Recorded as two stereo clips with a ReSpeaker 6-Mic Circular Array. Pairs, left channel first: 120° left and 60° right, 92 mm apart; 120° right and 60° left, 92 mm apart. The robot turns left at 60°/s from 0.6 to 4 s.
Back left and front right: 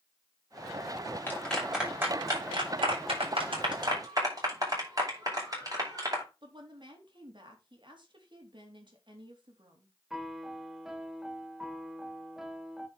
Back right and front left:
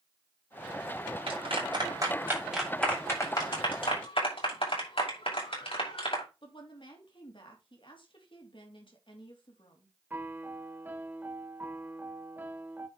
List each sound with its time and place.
1.3 s a clap: 55° left, 6 m; by 6.2 s 110° right, 6 m
6.4 s a woman speaking: 95° right, 3.5 m
10.1 s a piano: 20° left, 1.2 m